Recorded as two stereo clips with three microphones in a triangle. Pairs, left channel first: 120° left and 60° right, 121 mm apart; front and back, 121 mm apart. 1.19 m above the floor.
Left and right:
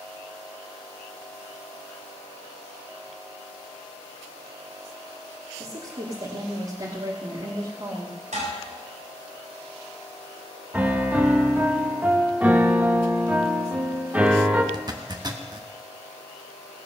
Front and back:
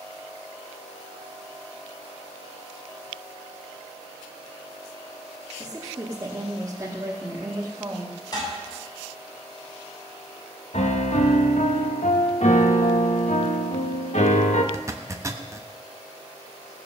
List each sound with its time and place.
5.6 s a woman speaking: 110° right, 2.5 m
8.3 s dishes clattering: 55° right, 4 m
10.7 s a piano: 20° left, 1.2 m
14.7 s a zipper: 115° right, 1.0 m